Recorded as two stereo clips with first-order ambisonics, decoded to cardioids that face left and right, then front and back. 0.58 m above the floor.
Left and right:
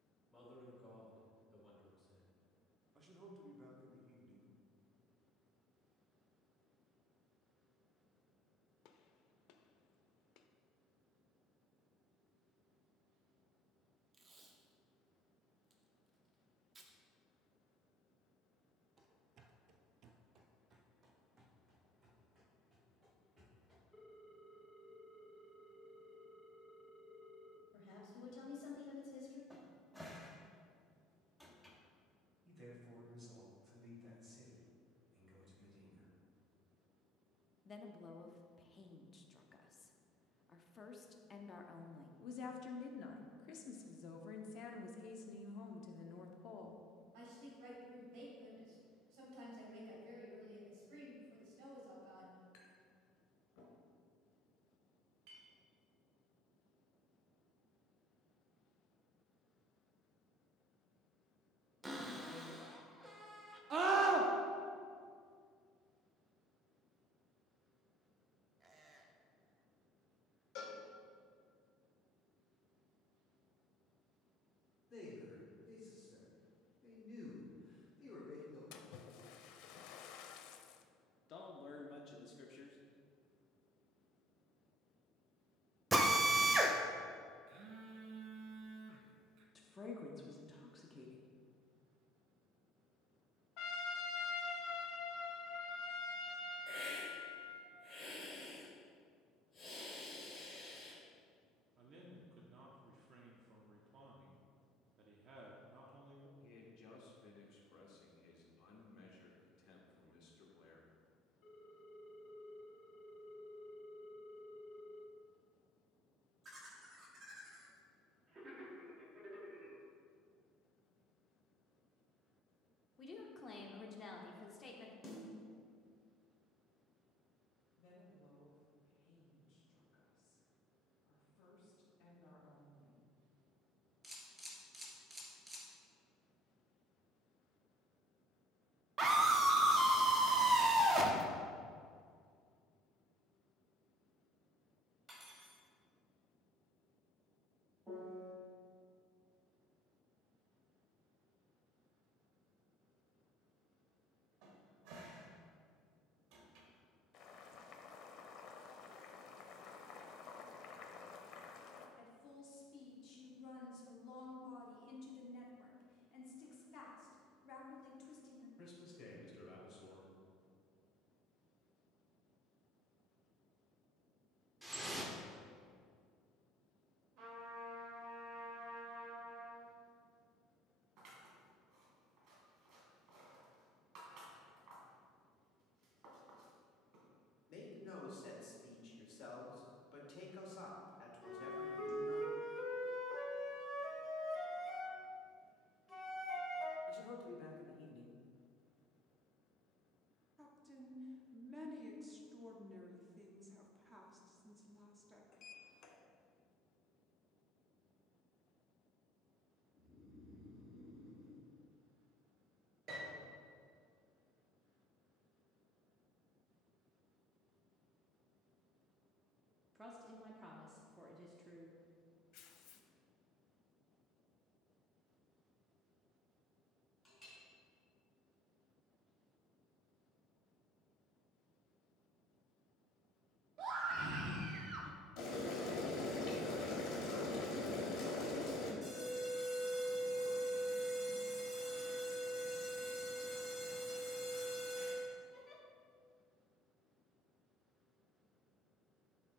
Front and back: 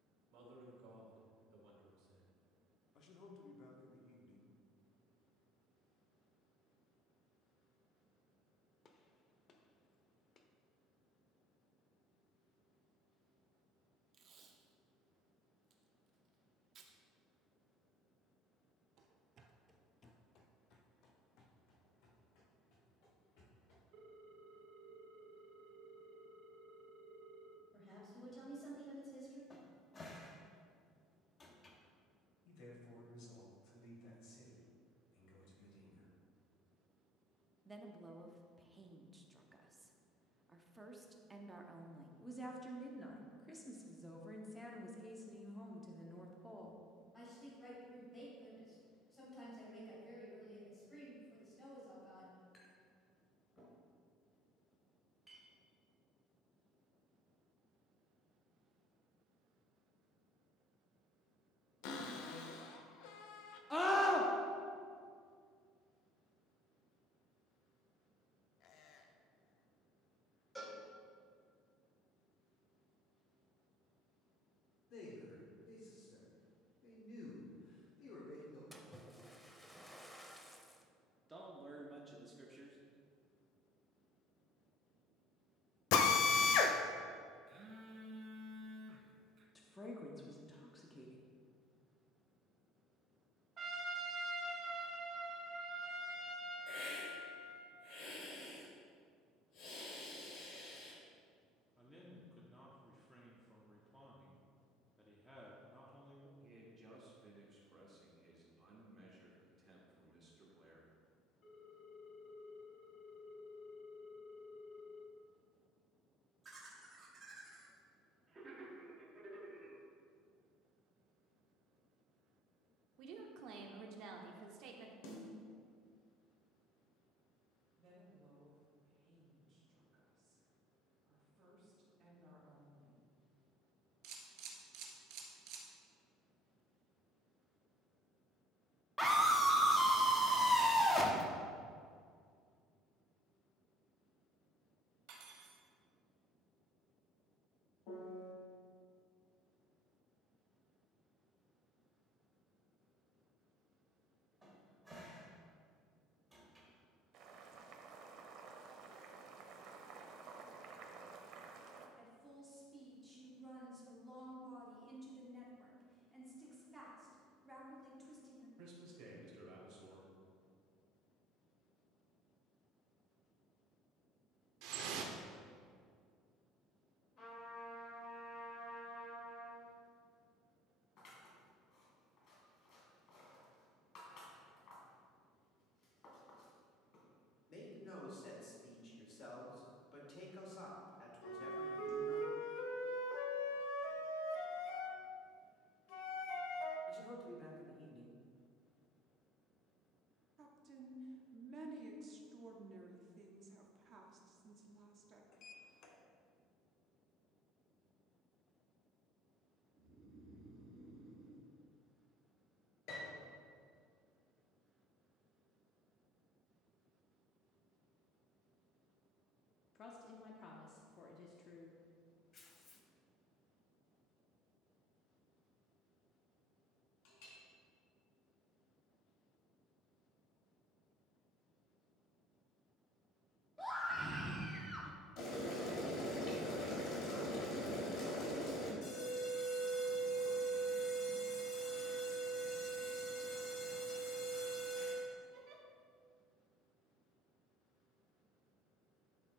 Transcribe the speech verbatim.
Mother of God, the wonder of sin. I should hope to be back in the evening. Perhaps you would tell me something of its history? He therefore resolved to leave that city and go to Medina. Then a blow of pain struck us. Our first and our only. It was after midnight. Christmas was over and Santa was hastening home to the North Pole. I sleep right through, thank goodness. Sometimes I wake up very early in the spring before the snow is all gone. They heard, they suspected, they knew, they were made no. Don't learn much of the scriptures. The fragrance was intoxicating. Amin could not refrain from replying that he had not only he had just been expressing his unmeasured contempt for Mister Blair. We do not claim originality for the statement. Then a blow of pain struck us, our first and our only. Runs her long body into the network and sticks fast, rapidly twisting her. Christmas Day, Mister Vavasor. Make no set speech yourselves, but take us up at whatever you do not. I hope to be back in the evening. Captain, many extraordinary things have passed since last day. Trust in my promise, for it is true.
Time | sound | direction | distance
0.3 | a man speaking | 175° left | 2 m
3.0 | a man speaking | 25° right | 1.0 m
8.8 | a gunshot | 60° left | 0.6 m
14.1 | tape being pulled | 145° right | 0.8 m
19.0 | running footsteps | 155° right | 1.1 m
23.9 | a ringtone | straight behind | 0.7 m
27.7 | a woman speaking | 80° left | 2.5 m
29.5 | a cupboard door | 10° right | 0.8 m
32.5 | a man speaking | 20° right | 3 m
37.6 | a woman speaking | 115° left | 0.6 m
42.2 | a woman speaking | 80° left | 0.8 m
47.1 | a woman speaking | 80° right | 2.5 m
52.5 | tapping | 75° left | 2.5 m
55.3 | a clink | 95° right | 1.8 m
61.8 | a cupboard door | 10° right | 0.8 m
63.7 | a scream | 80° right | 0.7 m
68.6 | a squeak | 25° right | 0.6 m
70.5 | a cowbell | 90° left | 2.5 m
74.9 | a man speaking | 25° left | 1.6 m
78.7 | a splash | 85° left | 0.6 m
81.3 | a man speaking | 105° left | 0.7 m
85.9 | a drill | 10° right | 0.8 m
87.5 | a phone buzzing | 120° right | 1.0 m
89.5 | a woman speaking | 50° left | 0.7 m
93.6 | a trumpet | 115° left | 1.2 m
96.7 | a hiss | 25° left | 2.5 m
101.8 | a man speaking | 85° right | 0.8 m
106.4 | a man speaking | 110° left | 1.8 m
111.4 | a ringtone | 50° left | 1.6 m
116.4 | laughter | 125° right | 1.4 m
123.0 | a woman speaking | 155° left | 1.1 m
125.0 | a snare drum | 5° left | 1.6 m
127.8 | a woman speaking | 120° left | 3 m
134.0 | a camera shutter | 170° right | 1.6 m
139.0 | a scream | 85° right | 1.1 m
145.1 | cutlery clinking | 165° right | 1.7 m
147.9 | a piano | 15° right | 1.5 m
154.4 | a cupboard door | 95° right | 1.5 m
157.1 | boiling | 135° left | 0.9 m
162.0 | a woman speaking | 95° left | 1.6 m
168.6 | a man speaking | 145° left | 2.5 m
174.6 | dripping | 170° right | 0.9 m
177.2 | a trumpet | 55° right | 3 m
181.0 | scissors | 50° right | 2 m
187.5 | a man speaking | 50° left | 2 m
191.2 | a flute | straight ahead | 0.9 m
196.9 | a man speaking | 70° left | 1.2 m
200.4 | a woman speaking | 160° right | 0.9 m
205.3 | a sliding door | 40° left | 0.8 m
209.7 | snoring | 150° left | 1.7 m
212.9 | a piano | 35° right | 2.5 m
219.8 | a woman speaking | 20° right | 0.7 m
222.3 | tearing paper | 65° left | 0.8 m
227.1 | a clink | 5° left | 2.5 m
233.6 | a scream | 85° right | 1.0 m
235.2 | boiling | 50° left | 2.0 m
238.8 | an alarm | 20° right | 3 m
245.3 | a giggle | 155° left | 1.8 m